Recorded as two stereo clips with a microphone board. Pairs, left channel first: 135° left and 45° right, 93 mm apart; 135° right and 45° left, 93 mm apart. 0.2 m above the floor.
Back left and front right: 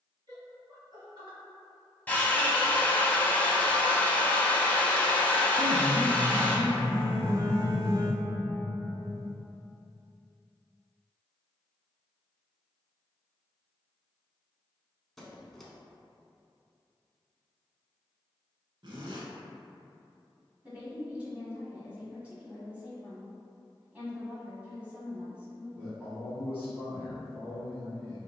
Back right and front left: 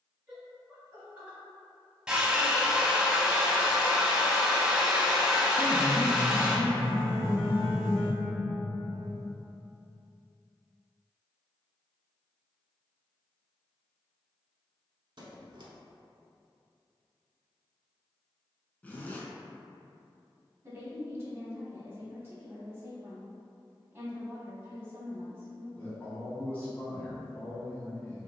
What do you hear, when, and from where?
0.3 s laughter: 20° right, 1.9 m
2.1 s a drill: 110° left, 0.6 m
5.6 s a piano: 5° right, 1.8 m
15.2 s a squeak: 50° left, 0.7 m
18.8 s a zipper: 65° right, 0.6 m
20.6 s a woman speaking: 10° left, 1.4 m
25.8 s a man speaking: 90° right, 1.1 m